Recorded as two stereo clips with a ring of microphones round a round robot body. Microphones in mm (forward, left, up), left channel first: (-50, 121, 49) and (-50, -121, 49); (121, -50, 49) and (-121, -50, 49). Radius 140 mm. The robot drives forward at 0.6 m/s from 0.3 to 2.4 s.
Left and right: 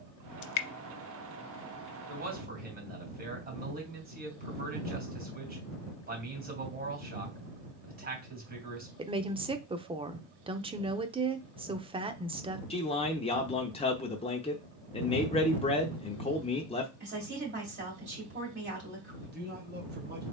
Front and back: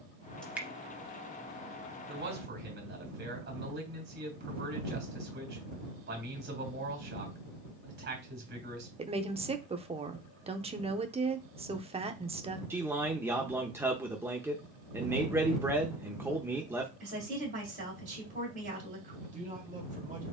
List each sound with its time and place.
0.4 s dripping: 85° left, 0.6 m; by 0.7 s 100° left, 0.6 m
2.1 s a man speaking: 135° right, 3 m; by 8.9 s 140° right, 3 m
9.0 s a woman speaking: 140° right, 0.8 m
12.7 s a man speaking: 115° left, 0.8 m
17.0 s a woman speaking: 130° right, 3 m
19.2 s a man speaking: 130° right, 2.5 m